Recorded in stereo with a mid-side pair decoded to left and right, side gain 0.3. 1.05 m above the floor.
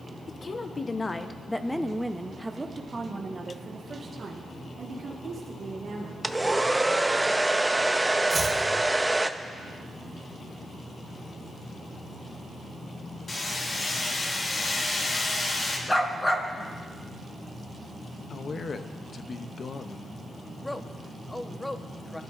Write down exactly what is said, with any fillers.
It cannot be denied that men and women have looked upon one another for the first time and become instantly enamored. Aware it to be gone. Rope. Oh, rope.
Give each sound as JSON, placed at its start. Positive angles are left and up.
{"t": 0.3, "sound": "a woman speaking", "azimuth_deg": 55, "distance_m": 1.5}
{"t": 6.2, "sound": "a hair dryer", "azimuth_deg": -20, "distance_m": 0.8}
{"t": 8.3, "sound": "chopping", "azimuth_deg": -40, "distance_m": 5.0}
{"t": 13.3, "sound": "hammering", "azimuth_deg": 50, "distance_m": 3.5}
{"t": 15.9, "sound": "a dog barking", "azimuth_deg": 15, "distance_m": 2.5}
{"t": 18.3, "sound": "a man speaking", "azimuth_deg": 60, "distance_m": 0.9}
{"t": 20.6, "sound": "a man speaking", "azimuth_deg": 15, "distance_m": 1.3}